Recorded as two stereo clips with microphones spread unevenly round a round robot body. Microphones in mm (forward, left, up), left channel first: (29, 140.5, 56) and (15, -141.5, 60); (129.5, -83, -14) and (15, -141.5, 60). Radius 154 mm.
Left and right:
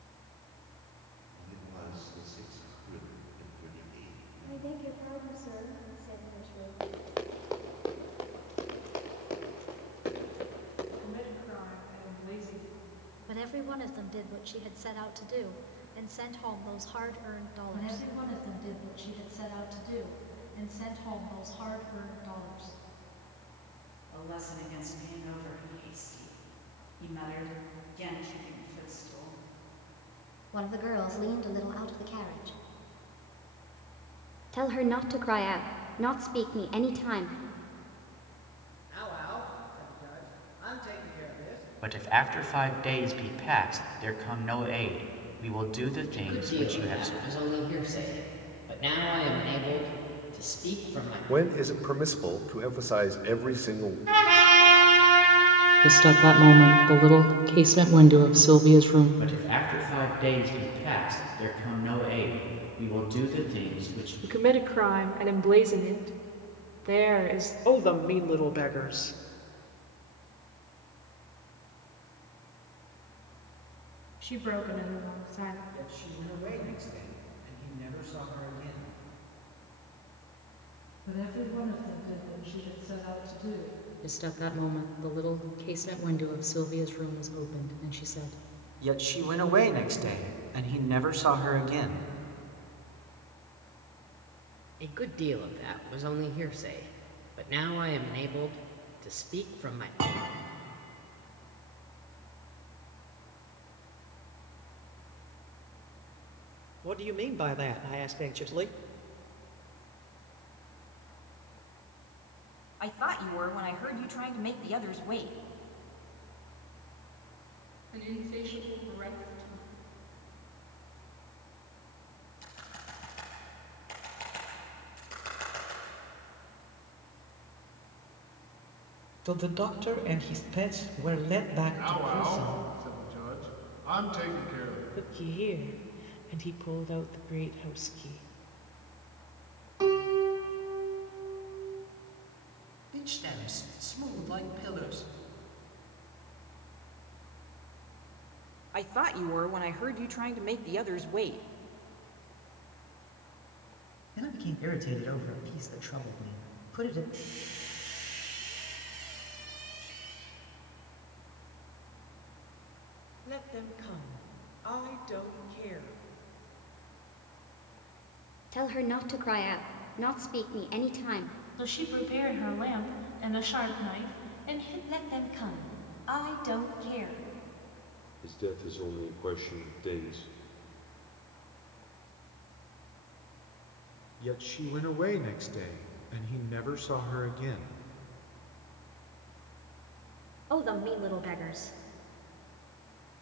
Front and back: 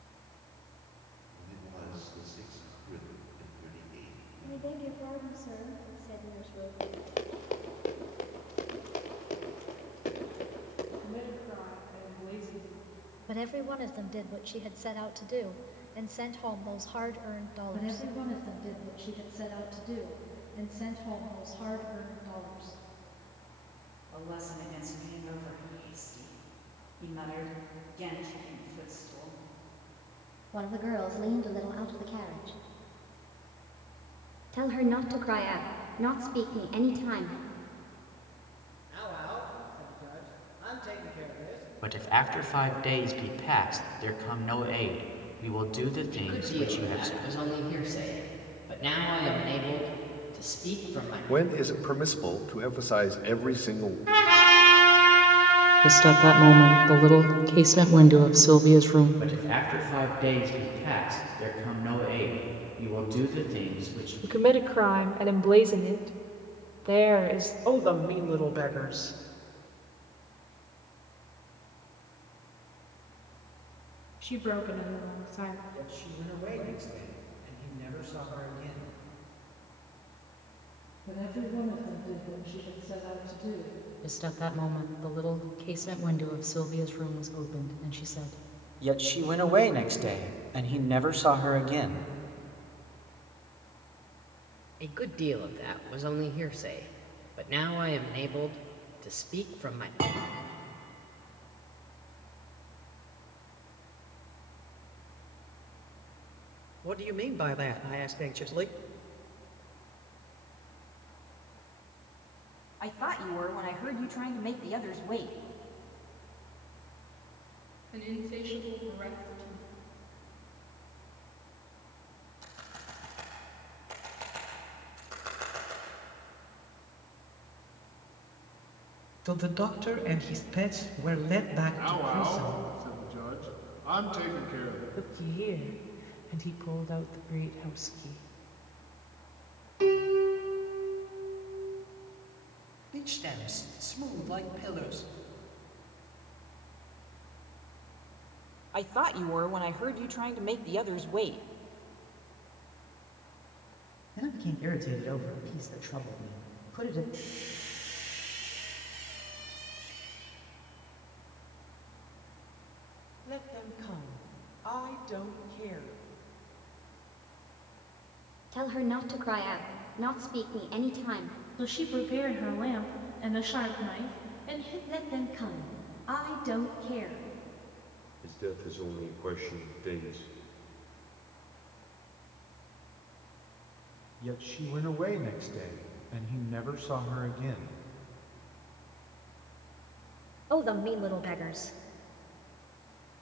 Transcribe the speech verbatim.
I beg your pardon, sir, said Nurse Rosemary. Let her cry. I am lazy. But every one of them did what she had set out to do, and sent home those hard-earned dollars. But every one of them did what she had set out to do, and sent home those hard-earned dollars. A lesson against being over hasty, he muttered, again kicking the footstool. One of the girls leaned a little out of the carriage. Tell her not to cry out, not speak me any time. Now out, said the judge. I'm taking care of this. But if after five days be past, there come no aid, we will do the things which you have spoken. It was only hearsay, but now I am enabled to speak from my heart. When is it permissible to emphasize every single Just at that moment, the little casement window of Sylvia's room. But if after five days be past, there come no aid, we will do the things which you commit a crime and emblazon it. There is oh the mean little beggars. She broke another long silence. Yet she went away next day, and he never saw her again. But every one of them did what she had set out to do. Just at that moment, the little casement window of Sylvia's room was opened, and she said, Yet she went away next day, and he never saw her again. A good deal of that was only hearsay, but now I am enabled to speak from my... What do you mean by that? I asked anxiously. I thought you were when I heard you trying to make the others wait. An insatiable voracity. So the doctor and his pets were led back ow, to prison. Ow, said the judge. I'm taking care of it. Look ye here. And he pulled out the great house key. Beech stems, smooth like pillars. I thought you were when I heard you trying to make the others wait. Then I became irritated over a piece that troubled me. Put it in... Let them come. I don't care. Tell her not to cry out, not speak me any time. So she prepared her lamp and a sharp knife, and let them come. I don't care. His death is only a question of days. Yet she went away next day, and he never saw her again. Oh, the mean little beggars.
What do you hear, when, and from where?
1.3 s a man speaking: 165° right, 9.5 m
4.4 s a woman speaking: 45° left, 7 m
6.8 s running footsteps: 5° right, 3 m; by 10.8 s 30° left, 6.5 m
10.9 s a woman speaking: 135° left, 7.5 m
13.3 s a woman speaking: 110° right, 1.3 m
17.7 s a woman speaking: 115° left, 4 m
24.1 s a woman speaking: 145° left, 9.5 m
30.5 s a woman speaking: 115° left, 1.9 m
34.5 s a woman speaking: 175° left, 1.0 m
38.9 s a man speaking: 165° left, 6.5 m
41.8 s a man speaking: 5° right, 2.5 m
46.1 s a man speaking: 70° left, 9.5 m
51.3 s a man speaking: 10° right, 1.6 m
54.1 s a trumpet: 160° right, 3.5 m
55.8 s a woman speaking: 45° right, 1.4 m
59.2 s a man speaking: 160° left, 5.5 m
64.2 s a woman speaking: 70° right, 1.0 m
67.7 s a woman speaking: 105° left, 1.1 m
74.2 s a woman speaking: 30° left, 3.5 m
75.7 s a man speaking: 155° right, 8.5 m
81.1 s a woman speaking: 85° left, 4 m
84.0 s a woman speaking: 55° left, 1.7 m
88.8 s a man speaking: 90° right, 1.6 m
94.8 s a man speaking: 120° right, 1.1 m
100.0 s a thud: 140° right, 3.5 m
106.8 s a man speaking: 145° right, 1.0 m
112.8 s a woman speaking: 70° left, 1.7 m
117.9 s a woman speaking: 145° right, 5.5 m
122.4 s typing on a keyboard: 150° left, 6 m
129.2 s a man speaking: 155° right, 1.7 m
131.8 s a man speaking: 145° right, 3 m
135.0 s a woman speaking: 30° left, 1.3 m
139.8 s a piano: 170° right, 1.3 m
142.9 s a man speaking: 135° right, 3 m
148.7 s a woman speaking: 75° right, 0.9 m
154.2 s a man speaking: 50° left, 2 m
157.1 s a squeak: 160° right, 5.5 m
163.2 s a woman speaking: 45° left, 2 m
168.5 s a woman speaking: 110° left, 1.1 m
171.6 s a woman speaking: 95° left, 2.5 m
174.9 s a woman speaking: 95° left, 2.5 m
178.2 s a man speaking: 55° left, 1.2 m
184.2 s a man speaking: 90° left, 1.1 m
190.5 s a woman speaking: 115° right, 1.1 m